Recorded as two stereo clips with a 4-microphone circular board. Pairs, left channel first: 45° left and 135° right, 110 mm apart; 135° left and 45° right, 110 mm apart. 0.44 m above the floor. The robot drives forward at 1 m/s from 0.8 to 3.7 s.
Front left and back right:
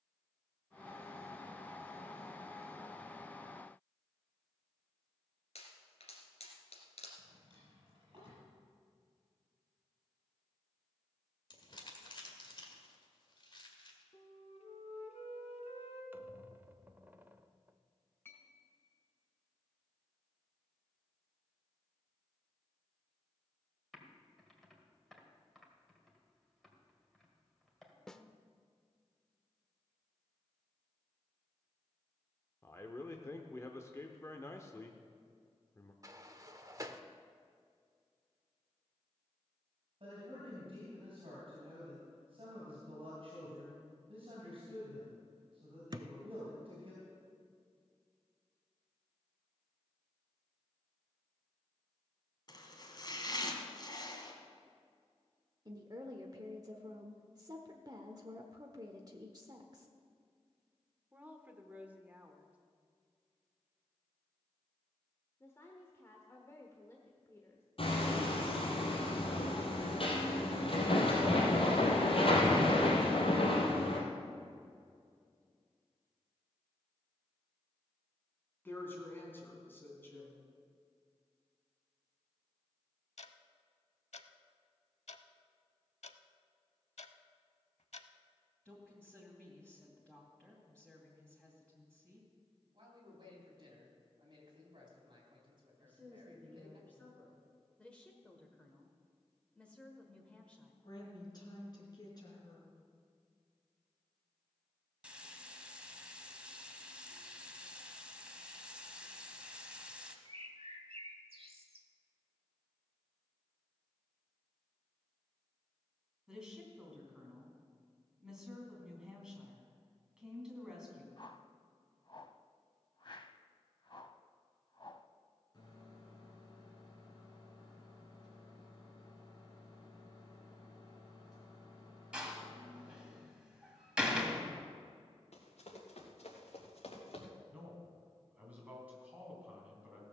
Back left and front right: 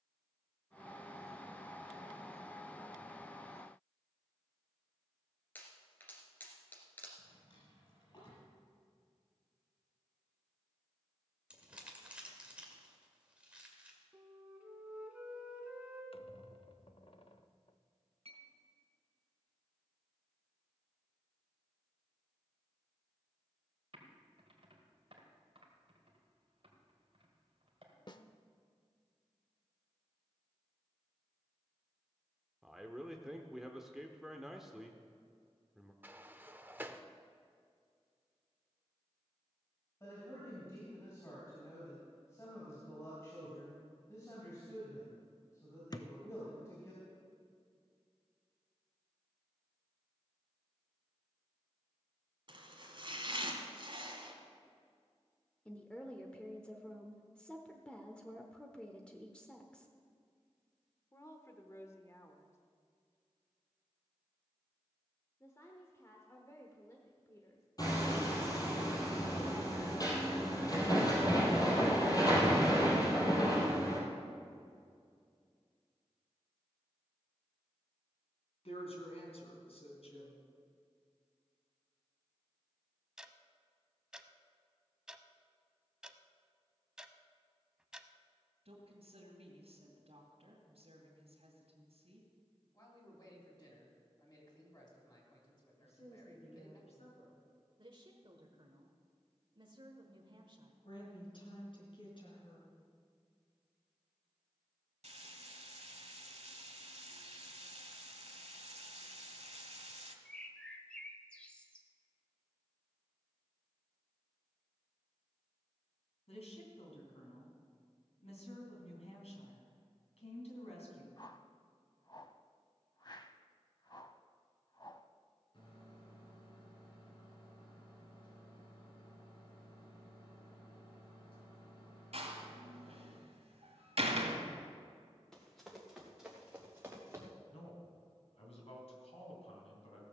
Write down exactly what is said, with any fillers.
I really think we have escaped very nicely. Remar- In the earlier periods of Rome, separate baths were appropriated to each sex. We're all for the rosy hours. The Siamese cats are very prolific breeders. There's your answer, said Jim. Don't consider me, said the doctor, observing his hesitancy. While we were waiting for dinner, I made a clean breast of my acquaintance with Nurse Mary. Really uh, so good that a shipbuilder colonel, Meserve of New Hampshire, grant me time to get to her. That a shipbuilder colonel, Meserve of New Hampshire, came to the rescue. No, I was about to call upon him, but I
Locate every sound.
5.5 s a pop: 60° left, 2 m
7.2 s a drawer: straight behind, 6 m
11.5 s crumpling: 30° left, 1.9 m
14.1 s a flute: 35° left, 1.9 m
16.1 s a squeak: 155° left, 0.6 m
18.2 s a clink: 25° right, 2.5 m
23.9 s typing on a keyboard: 40° right, 1.9 m
28.1 s a snare drum: 125° left, 0.6 m
32.6 s a man speaking: 35° left, 0.8 m
36.0 s a sliding door: 105° right, 0.7 m
40.0 s a man speaking: 165° right, 3.5 m
45.9 s a thud: straight behind, 0.6 m
52.5 s chopping: 5° right, 1.8 m
55.6 s a woman speaking: 150° right, 0.9 m
61.1 s a woman speaking: 165° left, 1.1 m
65.4 s a woman speaking: 90° left, 1.1 m
67.8 s hammering: 80° left, 3 m
78.7 s a woman speaking: 115° left, 3.5 m
83.2 s ticking: 40° left, 0.6 m
88.7 s a woman speaking: 35° right, 2.5 m
92.7 s a man speaking: 175° right, 3.5 m
95.8 s a woman speaking: 120° left, 5 m
97.8 s a woman speaking: 30° right, 1.3 m
100.8 s a woman speaking: 95° left, 4.5 m
105.0 s frying: 55° right, 1.1 m
110.2 s a bird: 145° right, 1.2 m
116.3 s a woman speaking: 140° left, 3 m
121.2 s a whoosh: 85° left, 0.6 m
125.5 s a microwave: 95° left, 4 m
132.1 s a door slam: 55° right, 1.9 m
135.3 s running footsteps: 50° left, 3.5 m; by 137.3 s 20° left, 3 m
137.5 s a man speaking: 150° left, 3.5 m